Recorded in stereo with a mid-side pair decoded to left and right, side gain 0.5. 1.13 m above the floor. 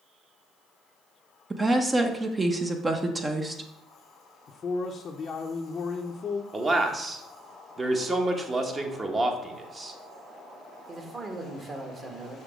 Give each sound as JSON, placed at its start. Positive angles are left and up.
{"t": 1.5, "sound": "a woman speaking", "azimuth_deg": -25, "distance_m": 0.8}
{"t": 4.5, "sound": "a man speaking", "azimuth_deg": 45, "distance_m": 0.7}
{"t": 6.5, "sound": "a man speaking", "azimuth_deg": -30, "distance_m": 1.2}
{"t": 10.9, "sound": "a man speaking", "azimuth_deg": -35, "distance_m": 1.5}